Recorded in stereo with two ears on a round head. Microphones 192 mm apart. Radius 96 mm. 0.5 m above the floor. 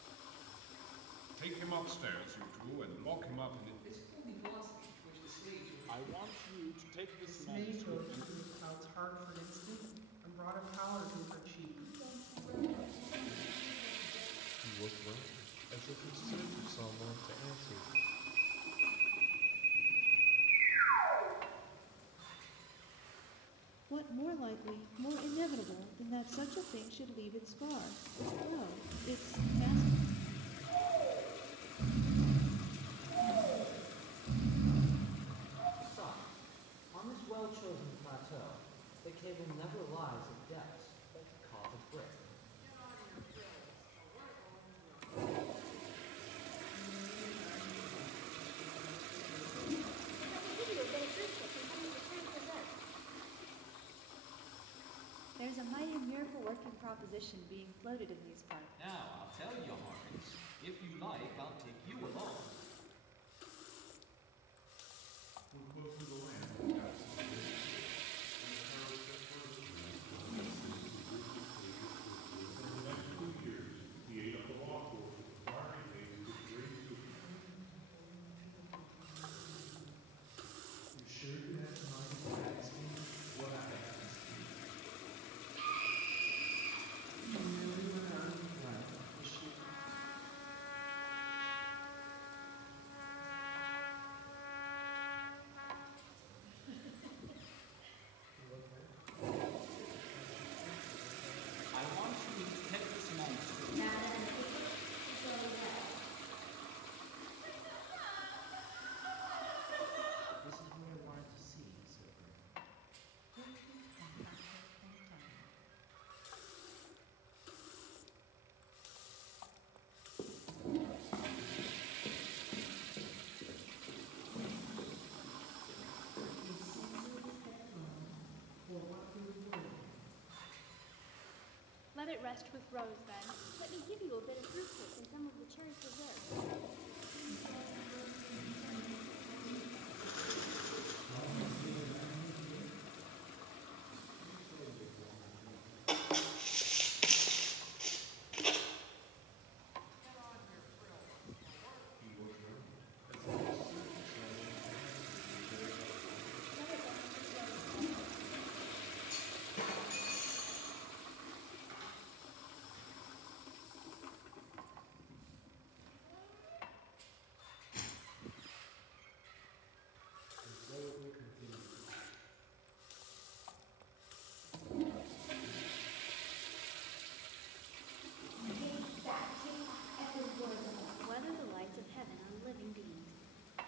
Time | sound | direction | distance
1.4 | a man speaking | 75° right (ahead or behind) | 2 m
3.8 | a man speaking | 60° right (ahead or behind) | 9 m
5.9 | a man speaking | 25° right (ahead or behind) | 1.2 m
7.2 | a woman speaking | 60° right (ahead or behind) | 3 m
11.7 | a woman speaking | 50° right (ahead or behind) | 2.5 m
14.6 | a man speaking | 20° left (ahead or behind) | 1.8 m
17.9 | an alarm | 70° right (ahead or behind) | 4.5 m
23.9 | a woman speaking | 30° left (ahead or behind) | 0.8 m
28.8 | snoring | 70° right (ahead or behind) | 4 m
35.8 | a man speaking | 15° left (ahead or behind) | 2 m
42.6 | a woman speaking | 35° right (ahead or behind) | 6.5 m
46.7 | a woman speaking | 10° right (ahead or behind) | 9 m
50.3 | a woman speaking | 10° right (ahead or behind) | 1.9 m
55.4 | a woman speaking | 25° right (ahead or behind) | 1.0 m
58.8 | a man speaking | centre (ahead or behind) | 3.5 m
65.5 | a man speaking | 55° left (ahead or behind) | 2.5 m
69.6 | a man speaking | 80° left | 3.5 m
72.6 | a man speaking | 40° right (ahead or behind) | 6 m
77.1 | a woman speaking | 65° right (ahead or behind) | 7 m
80.9 | a man speaking | 10° left (ahead or behind) | 8.5 m
85.5 | a scream | 35° right (ahead or behind) | 6 m
87.3 | a woman speaking | 45° right (ahead or behind) | 4 m
89.6 | a trumpet | 50° left (ahead or behind) | 0.6 m
96.4 | a giggle | 80° right | 3.5 m
98.4 | a man speaking | 15° right (ahead or behind) | 2.5 m
101.7 | a man speaking | 50° right (ahead or behind) | 3 m
103.8 | a woman speaking | 35° left (ahead or behind) | 9.5 m
107.4 | laughter | 40° right (ahead or behind) | 3.5 m
110.4 | a man speaking | 55° right (ahead or behind) | 3.5 m
113.4 | a woman speaking | 55° right (ahead or behind) | 2.5 m
120.2 | running footsteps | 20° left (ahead or behind) | 2 m
126.4 | a woman speaking | 70° right (ahead or behind) | 5.5 m
131.9 | a woman speaking | centre (ahead or behind) | 1.2 m
133.6 | a woman speaking | 25° left (ahead or behind) | 1.1 m
137.1 | a woman speaking | 80° right | 5 m
139.4 | a bird | 75° left (ahead or behind) | 1.9 m
141.1 | a man speaking | 80° left | 5.5 m
144.2 | a man speaking | 5° right (ahead or behind) | 4.5 m
145.9 | writing | 5° left (ahead or behind) | 1.9 m
150.0 | a woman speaking | centre (ahead or behind) | 4.5 m
152.0 | a man speaking | 50° right (ahead or behind) | 7.5 m
156.6 | a woman speaking | 10° right (ahead or behind) | 3 m
159.1 | a clunk | 40° left (ahead or behind) | 2.5 m
161.7 | a cupboard door | 20° right (ahead or behind) | 5 m
165.8 | a squeak | 65° right (ahead or behind) | 3 m
167.7 | a whoosh | 40° left (ahead or behind) | 0.5 m
170.4 | a man speaking | 35° right (ahead or behind) | 4 m
171.8 | a splash | 40° right (ahead or behind) | 7.5 m
178.6 | a woman speaking | 5° right (ahead or behind) | 9.5 m
181.0 | a woman speaking | 35° right (ahead or behind) | 1.6 m